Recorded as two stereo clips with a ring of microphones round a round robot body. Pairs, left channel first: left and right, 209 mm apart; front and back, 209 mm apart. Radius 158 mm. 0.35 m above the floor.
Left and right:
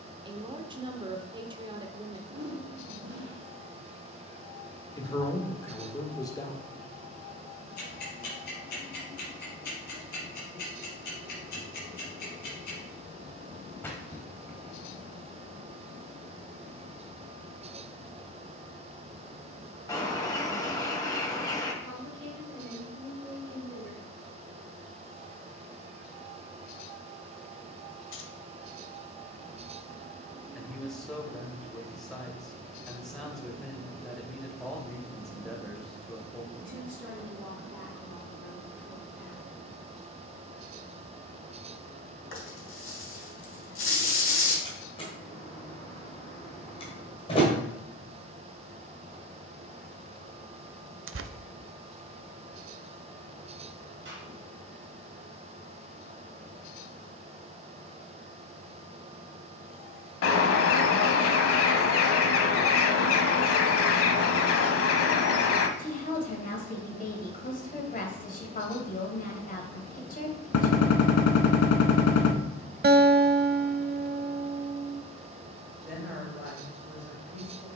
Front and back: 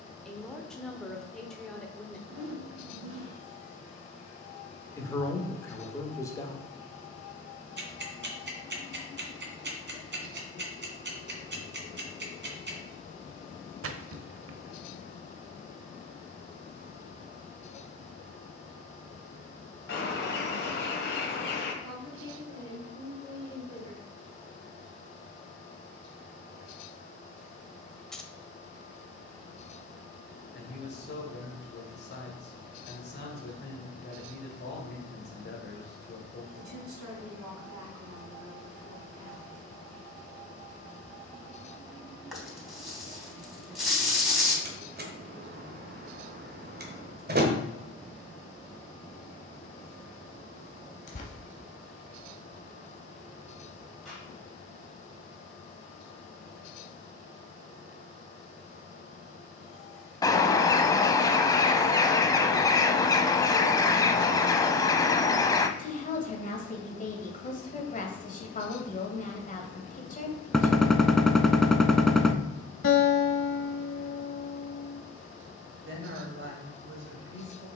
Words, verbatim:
A large number of patriotic women died. In her own book, however, was doubt. Complicated and intimidating figure. And he was so reft with the sights and the sounds within that it needed all maintenance endeavors to uphold them. The two started to walk back along the road toward the town. She held her now sleeping baby close to her breast as she followed the old man about from picture to picture. Then our life was a peaceful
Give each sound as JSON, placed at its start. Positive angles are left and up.
{"t": 0.2, "sound": "a woman speaking", "azimuth_deg": -85, "distance_m": 0.8}
{"t": 2.3, "sound": "a whoosh", "azimuth_deg": -140, "distance_m": 1.4}
{"t": 5.0, "sound": "a man speaking", "azimuth_deg": 50, "distance_m": 1.4}
{"t": 7.8, "sound": "ticking", "azimuth_deg": 145, "distance_m": 2.0}
{"t": 13.8, "sound": "a splash", "azimuth_deg": 170, "distance_m": 0.6}
{"t": 19.9, "sound": "a bird", "azimuth_deg": 20, "distance_m": 2.0}
{"t": 21.8, "sound": "a woman speaking", "azimuth_deg": -155, "distance_m": 3.0}
{"t": 28.1, "sound": "keys jangling", "azimuth_deg": 90, "distance_m": 1.1}
{"t": 30.6, "sound": "a man speaking", "azimuth_deg": 0, "distance_m": 2.0}
{"t": 36.5, "sound": "a woman speaking", "azimuth_deg": -175, "distance_m": 3.5}
{"t": 42.3, "sound": "a rattle", "azimuth_deg": 95, "distance_m": 3.5}
{"t": 44.6, "sound": "a door slam", "azimuth_deg": 150, "distance_m": 1.3}
{"t": 51.1, "sound": "tearing paper", "azimuth_deg": -65, "distance_m": 0.5}
{"t": 54.0, "sound": "a gunshot", "azimuth_deg": -90, "distance_m": 2.5}
{"t": 60.2, "sound": "a bird", "azimuth_deg": 75, "distance_m": 0.8}
{"t": 65.8, "sound": "a woman speaking", "azimuth_deg": 45, "distance_m": 2.0}
{"t": 70.5, "sound": "a gunshot", "azimuth_deg": 90, "distance_m": 0.9}
{"t": 72.8, "sound": "a guitar", "azimuth_deg": -40, "distance_m": 0.6}
{"t": 75.8, "sound": "a woman speaking", "azimuth_deg": -175, "distance_m": 1.8}